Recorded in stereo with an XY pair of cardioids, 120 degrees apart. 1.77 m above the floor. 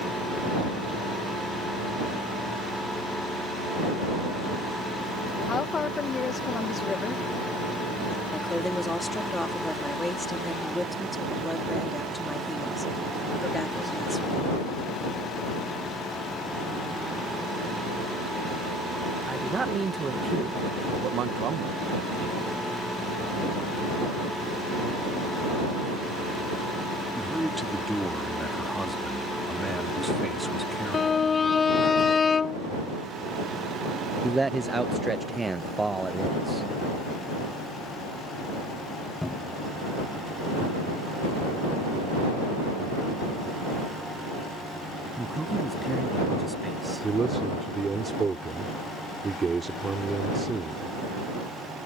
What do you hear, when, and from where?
5.5 s a woman speaking: 35° left
8.3 s a woman speaking: 10° left
19.3 s a man speaking: 30° right
21.0 s a man speaking: 65° right
27.1 s a man speaking: 5° right
30.9 s a violin: 30° left
34.2 s a man speaking: 15° right
39.2 s a cupboard door: 10° left
45.2 s a man speaking: 15° right
47.0 s a man speaking: 25° right